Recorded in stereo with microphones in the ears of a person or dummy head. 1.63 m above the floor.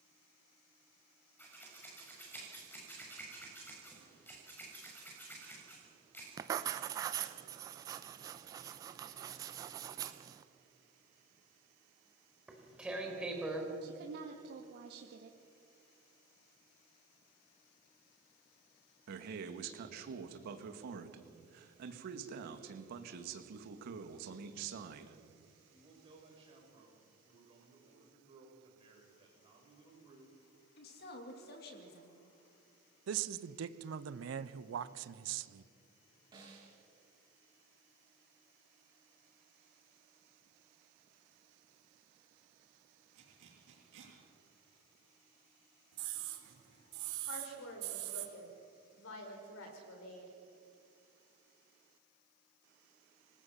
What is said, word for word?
Tearing paper. She could not have told why she did it. Her hair was cut short above her forehead and frizzed out in bunches of little curls on each side. And so with socialism. This is the dictum of the man who walks in his sleep. Harsh words were spoken, violent threats were made.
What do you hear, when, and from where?
1.4 s scissors: 10° left (ahead or behind), 7 m
6.4 s writing: 20° right (ahead or behind), 0.7 m
12.5 s tearing paper: 5° right (ahead or behind), 4 m
13.8 s a woman speaking: 60° right (ahead or behind), 2 m
19.1 s a man speaking: 65° right (ahead or behind), 2 m
25.7 s a man speaking: 35° right (ahead or behind), 7.5 m
30.8 s a woman speaking: 60° left (ahead or behind), 2.5 m
33.1 s a man speaking: 75° right (ahead or behind), 1.0 m
36.3 s a snare drum: 30° right (ahead or behind), 5.5 m
43.1 s a zipper: 80° right, 7 m
45.9 s a scream: 70° right (ahead or behind), 5 m
47.3 s a woman speaking: 80° left, 5.5 m